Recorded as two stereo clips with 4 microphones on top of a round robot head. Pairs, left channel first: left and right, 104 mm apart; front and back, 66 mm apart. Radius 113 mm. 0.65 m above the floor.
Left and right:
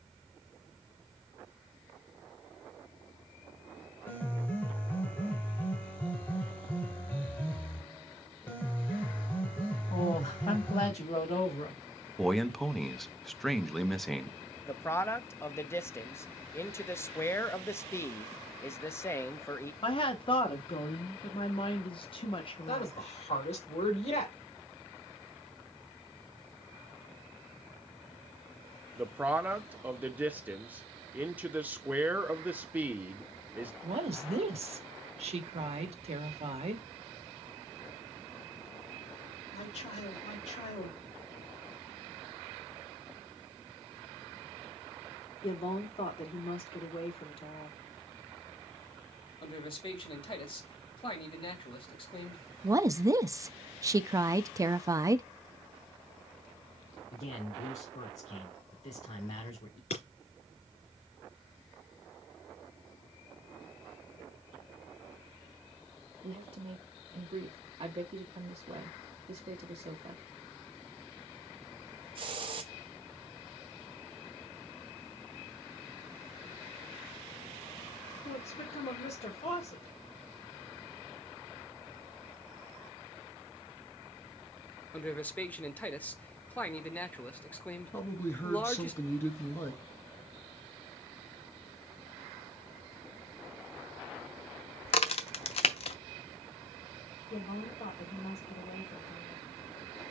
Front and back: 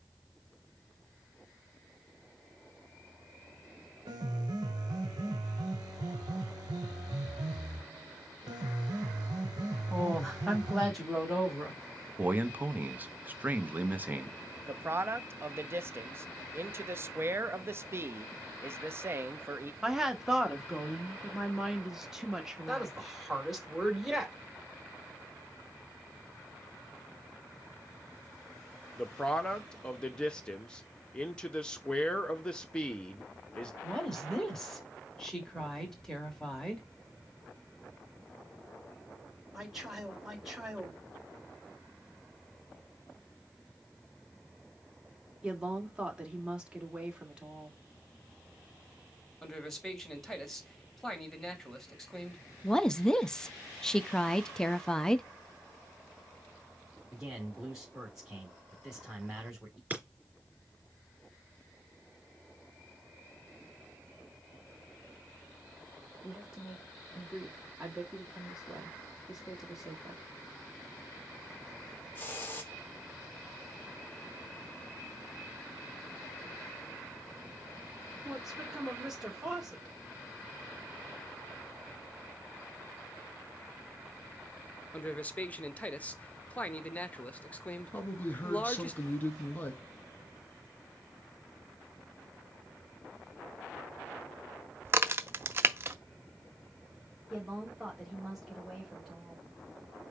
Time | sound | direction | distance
4.0 | a piano | 160° left | 1.1 m
9.9 | a man speaking | 85° left | 2.0 m
12.2 | a man speaking | 175° left | 0.8 m
14.7 | a man speaking | 145° left | 0.6 m
19.8 | a woman speaking | 95° left | 1.0 m
22.7 | a woman speaking | 90° left | 2 m
29.0 | a man speaking | 50° right | 0.8 m
33.8 | a woman speaking | 85° right | 1.3 m
39.5 | a man speaking | 95° left | 2.5 m
45.4 | a woman speaking | 105° left | 1.9 m
49.4 | a man speaking | 80° left | 1.8 m
52.6 | a woman speaking | 75° right | 0.5 m
57.1 | a man speaking | 100° left | 1.8 m
59.9 | breaking glass | 110° left | 3 m
66.2 | a woman speaking | 115° right | 1.2 m
72.2 | a hiss | 60° right | 1.0 m
78.2 | a woman speaking | 95° left | 1.7 m
84.9 | a man speaking | 35° left | 0.8 m
87.9 | a man speaking | 40° left | 1.3 m
94.8 | a crack | 120° left | 0.5 m
97.3 | a woman speaking | 90° left | 2 m